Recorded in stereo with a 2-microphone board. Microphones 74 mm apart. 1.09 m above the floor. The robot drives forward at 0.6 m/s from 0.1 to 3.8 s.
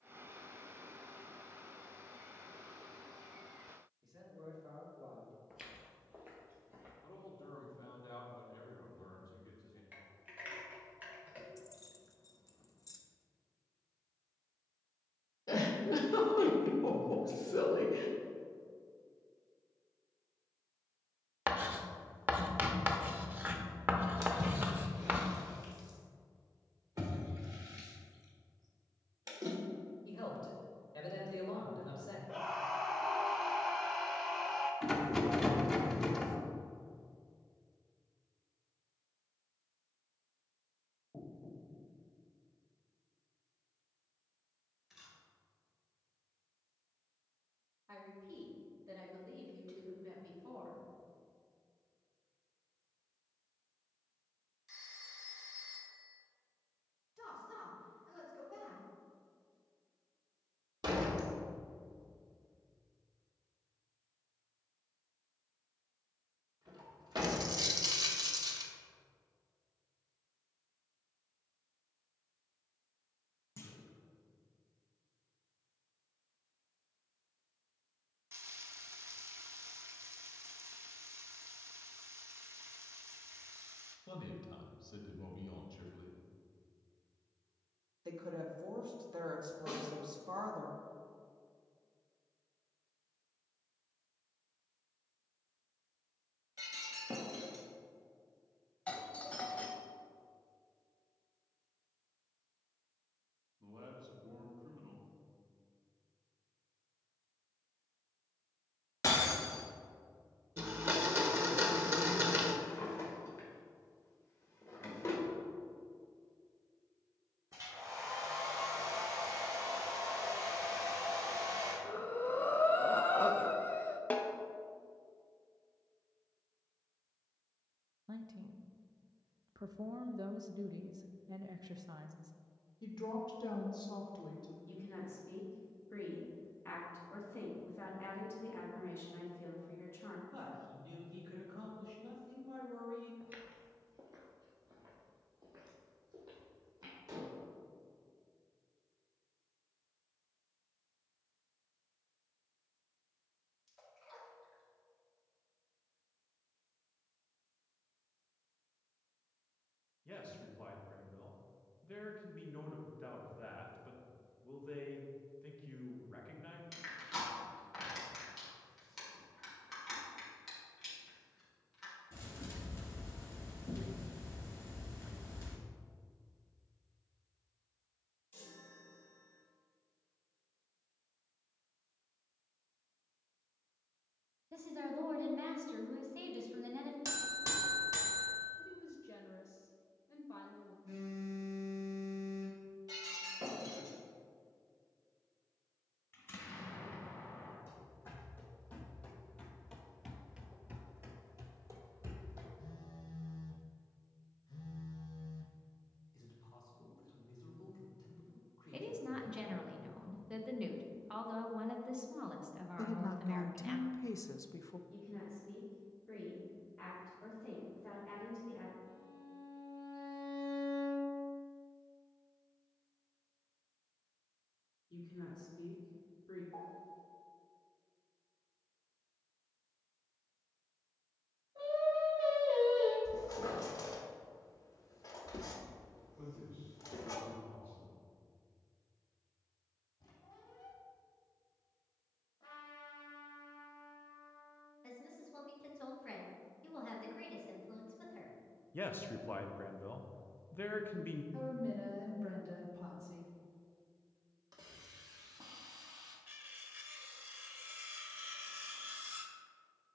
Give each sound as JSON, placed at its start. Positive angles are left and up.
{"t": 4.0, "sound": "a man speaking", "side_deg": -65, "distance_m": 2.0}
{"t": 5.5, "sound": "footsteps", "side_deg": -5, "distance_m": 1.5}
{"t": 7.0, "sound": "a man speaking", "side_deg": 60, "distance_m": 1.8}
{"t": 9.9, "sound": "typing on a keyboard", "side_deg": -25, "distance_m": 1.8}
{"t": 11.6, "sound": "keys jangling", "side_deg": 55, "distance_m": 0.7}
{"t": 15.5, "sound": "a giggle", "side_deg": 60, "distance_m": 1.2}
{"t": 21.5, "sound": "writing", "side_deg": -25, "distance_m": 0.8}
{"t": 24.2, "sound": "a splash", "side_deg": -55, "distance_m": 1.5}
{"t": 30.1, "sound": "a man speaking", "side_deg": 70, "distance_m": 2.0}
{"t": 32.3, "sound": "a scream", "side_deg": -10, "distance_m": 0.7}
{"t": 34.8, "sound": "a rattle", "side_deg": 5, "distance_m": 0.9}
{"t": 41.1, "sound": "knocking", "side_deg": 20, "distance_m": 1.5}
{"t": 44.9, "sound": "a camera shutter", "side_deg": -5, "distance_m": 2.0}
{"t": 47.9, "sound": "a woman speaking", "side_deg": -50, "distance_m": 2.5}
{"t": 54.7, "sound": "a phone ringing", "side_deg": -5, "distance_m": 2.5}
{"t": 57.2, "sound": "a woman speaking", "side_deg": -10, "distance_m": 3.0}
{"t": 60.8, "sound": "a door slam", "side_deg": -70, "distance_m": 1.5}
{"t": 67.2, "sound": "a dropped coin", "side_deg": -60, "distance_m": 0.8}
{"t": 73.6, "sound": "a clunk", "side_deg": 35, "distance_m": 1.0}
{"t": 78.3, "sound": "frying", "side_deg": -35, "distance_m": 0.5}
{"t": 84.1, "sound": "a man speaking", "side_deg": 85, "distance_m": 1.2}
{"t": 88.0, "sound": "a woman speaking", "side_deg": -85, "distance_m": 1.3}
{"t": 89.7, "sound": "a snare drum", "side_deg": -5, "distance_m": 2.5}
{"t": 96.6, "sound": "breaking glass", "side_deg": -55, "distance_m": 1.7}
{"t": 98.9, "sound": "a doorbell", "side_deg": 20, "distance_m": 0.8}
{"t": 103.6, "sound": "a man speaking", "side_deg": -75, "distance_m": 1.5}
{"t": 109.0, "sound": "breaking glass", "side_deg": 45, "distance_m": 2.5}
{"t": 110.6, "sound": "a blender", "side_deg": -30, "distance_m": 1.0}
{"t": 112.6, "sound": "a drawer", "side_deg": 35, "distance_m": 1.9}
{"t": 117.5, "sound": "a hair dryer", "side_deg": -45, "distance_m": 2.0}
{"t": 121.8, "sound": "breathing", "side_deg": 25, "distance_m": 0.6}
{"t": 124.1, "sound": "a snare drum", "side_deg": 20, "distance_m": 0.7}
{"t": 128.1, "sound": "a woman speaking", "side_deg": -65, "distance_m": 0.5}
{"t": 132.8, "sound": "a woman speaking", "side_deg": 75, "distance_m": 0.9}
{"t": 134.7, "sound": "a woman speaking", "side_deg": 30, "distance_m": 1.9}
{"t": 140.3, "sound": "a man speaking", "side_deg": -65, "distance_m": 3.0}
{"t": 143.2, "sound": "footsteps", "side_deg": -20, "distance_m": 1.1}
{"t": 147.1, "sound": "dishes clattering", "side_deg": -55, "distance_m": 1.2}
{"t": 153.7, "sound": "a splash", "side_deg": 0, "distance_m": 2.5}
{"t": 160.1, "sound": "a man speaking", "side_deg": 15, "distance_m": 1.4}
{"t": 166.7, "sound": "crushing", "side_deg": 0, "distance_m": 3.0}
{"t": 172.1, "sound": "a thud", "side_deg": 35, "distance_m": 3.0}
{"t": 178.3, "sound": "a chime", "side_deg": 25, "distance_m": 1.8}
{"t": 184.5, "sound": "a woman speaking", "side_deg": -40, "distance_m": 1.3}
{"t": 187.1, "sound": "a buzzer", "side_deg": -55, "distance_m": 1.6}
{"t": 188.6, "sound": "a woman speaking", "side_deg": 45, "distance_m": 0.7}
{"t": 190.8, "sound": "a phone buzzing", "side_deg": -55, "distance_m": 2.5}
{"t": 192.9, "sound": "breaking glass", "side_deg": -60, "distance_m": 2.5}
{"t": 196.1, "sound": "an explosion", "side_deg": 30, "distance_m": 1.7}
{"t": 197.7, "sound": "running footsteps", "side_deg": 30, "distance_m": 3.0}
{"t": 202.6, "sound": "a phone buzzing", "side_deg": 75, "distance_m": 1.0}
{"t": 206.1, "sound": "a man speaking", "side_deg": 60, "distance_m": 2.5}
{"t": 208.7, "sound": "a woman speaking", "side_deg": -10, "distance_m": 1.0}
{"t": 212.8, "sound": "a woman speaking", "side_deg": 45, "distance_m": 0.5}
{"t": 214.9, "sound": "a woman speaking", "side_deg": 15, "distance_m": 2.0}
{"t": 218.9, "sound": "a violin", "side_deg": 60, "distance_m": 2.5}
{"t": 224.9, "sound": "a woman speaking", "side_deg": 80, "distance_m": 2.5}
{"t": 226.5, "sound": "a piano", "side_deg": 60, "distance_m": 2.0}
{"t": 231.6, "sound": "singing", "side_deg": -80, "distance_m": 2.5}
{"t": 233.1, "sound": "a squeak", "side_deg": 55, "distance_m": 1.1}
{"t": 236.2, "sound": "a man speaking", "side_deg": -35, "distance_m": 3.0}
{"t": 240.0, "sound": "a squeak", "side_deg": 70, "distance_m": 2.5}
{"t": 242.4, "sound": "a trumpet", "side_deg": 80, "distance_m": 1.8}
{"t": 244.8, "sound": "a woman speaking", "side_deg": 15, "distance_m": 1.9}
{"t": 248.7, "sound": "a man speaking", "side_deg": 30, "distance_m": 0.6}
{"t": 251.3, "sound": "a woman speaking", "side_deg": -45, "distance_m": 2.0}
{"t": 254.5, "sound": "a hiss", "side_deg": -60, "distance_m": 1.2}
{"t": 256.3, "sound": "cutlery clinking", "side_deg": -30, "distance_m": 0.9}